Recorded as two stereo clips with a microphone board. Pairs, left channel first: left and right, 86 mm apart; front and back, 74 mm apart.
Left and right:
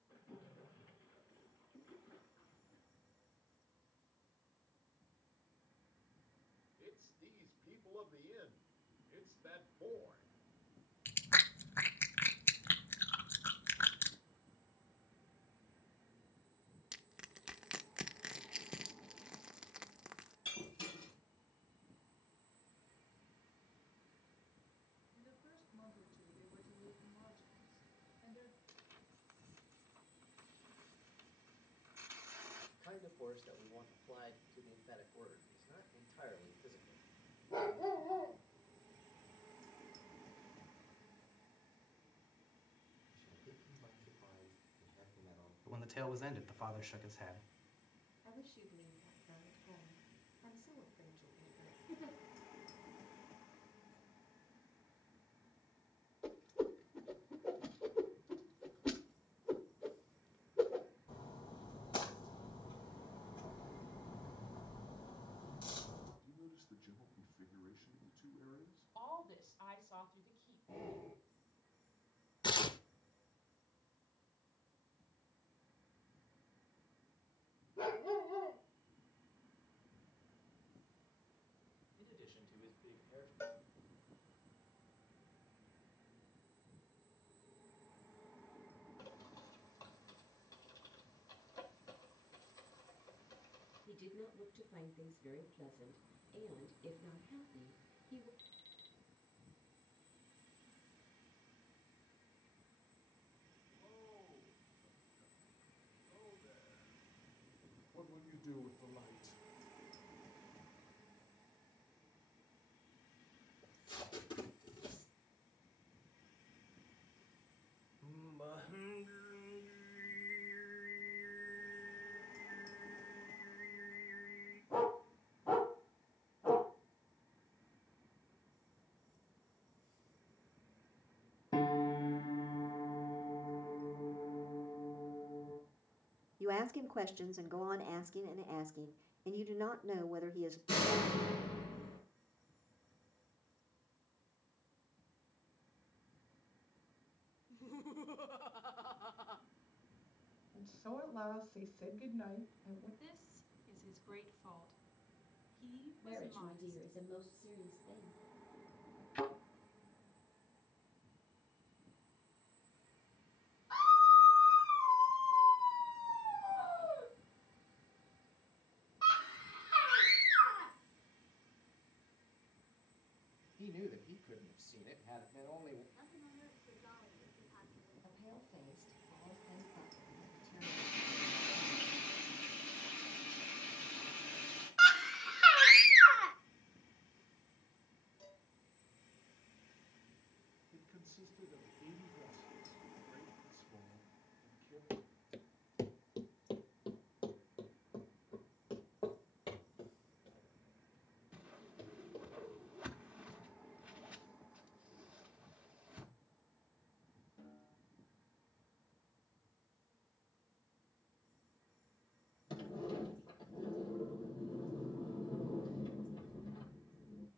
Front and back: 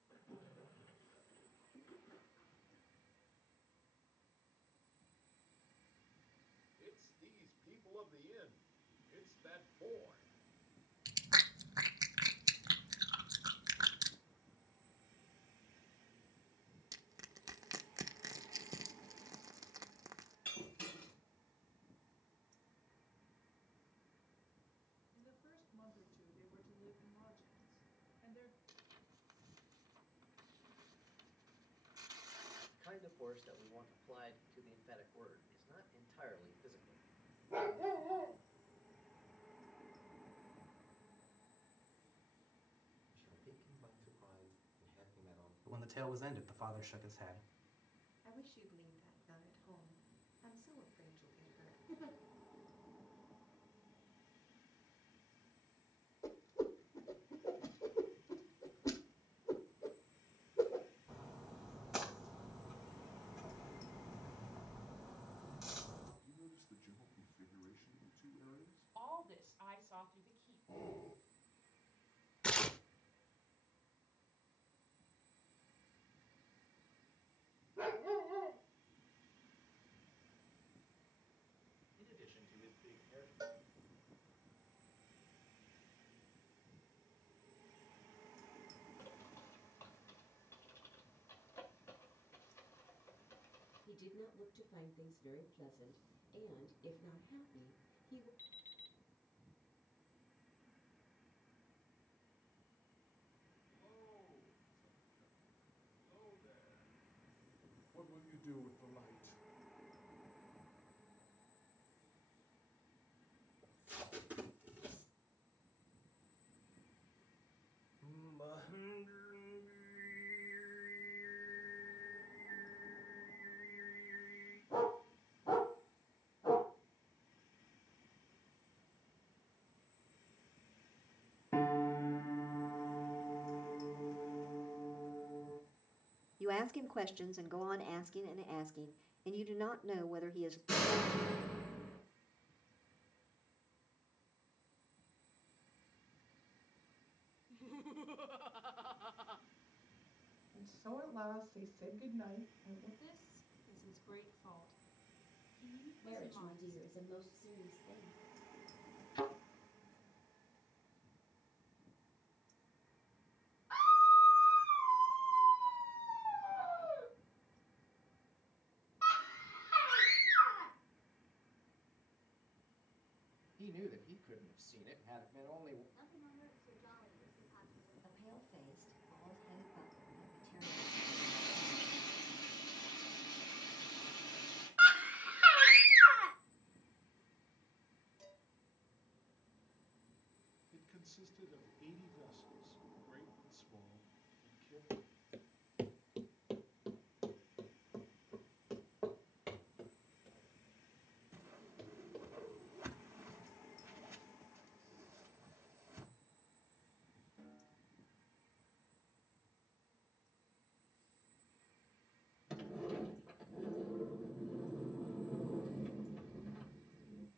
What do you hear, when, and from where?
0.1 s a splash: 50° left, 4.5 m
6.8 s a man speaking: 140° right, 1.5 m
11.1 s chewing: 155° left, 0.6 m
16.9 s crushing: 170° right, 0.5 m
20.4 s breaking glass: 70° left, 5.5 m
25.1 s a woman speaking: 60° left, 5 m
28.7 s tearing paper: 145° right, 0.9 m
32.7 s a man speaking: 105° left, 2.5 m
37.5 s a dog barking: 120° left, 3.5 m
43.1 s a man speaking: 115° left, 4 m
45.6 s a man speaking: 175° right, 1.5 m
48.2 s a woman speaking: 75° left, 4.5 m
51.9 s a giggle: 60° left, 4.5 m
56.2 s a whoosh: 10° left, 1.3 m
61.1 s a splash: 95° left, 3.5 m
66.2 s a man speaking: 60° left, 3 m
69.0 s a woman speaking: 125° left, 3 m
70.7 s breathing: 35° left, 7 m
72.4 s tearing paper: 75° left, 0.6 m
77.8 s a dog barking: 115° left, 3 m
82.0 s a man speaking: 115° left, 3.5 m
83.4 s a cowbell: 150° left, 0.5 m
89.0 s a bird: 50° left, 1.7 m
93.9 s a woman speaking: 20° left, 5 m
98.4 s an alarm clock: 130° left, 1.3 m
103.7 s a man speaking: 35° left, 6.5 m
107.9 s a man speaking: 60° left, 1.6 m
113.6 s tape being pulled: 110° left, 3.5 m
118.0 s singing: 25° left, 1.8 m
124.7 s a dog barking: 25° left, 6.5 m
131.5 s a piano: 55° left, 1.4 m
136.4 s a woman speaking: 115° right, 0.8 m
140.7 s a door slam: 80° left, 3.5 m
147.5 s laughter: 110° left, 0.8 m
150.5 s a woman speaking: 160° left, 1.7 m
153.0 s a woman speaking: straight ahead, 1.8 m
156.0 s a woman speaking: 20° left, 7 m
159.2 s a thud: 15° left, 2 m
163.7 s a scream: 70° left, 3.5 m
169.0 s a scream: 55° left, 5 m
173.6 s a man speaking: 135° left, 2.5 m
175.9 s a woman speaking: 35° left, 5.5 m
178.0 s a woman speaking: 70° left, 4 m
180.6 s frying: 25° left, 7.5 m
184.8 s a scream: straight behind, 0.7 m
188.2 s dishes clattering: 95° left, 3.5 m
190.7 s a man speaking: 85° right, 1.3 m
194.9 s running footsteps: 145° right, 0.6 m; by 202.2 s 85° left, 4.5 m
201.3 s a whoosh: 155° right, 1.0 m
207.4 s a snare drum: 125° left, 2.5 m
212.5 s a sliding door: 100° left, 2 m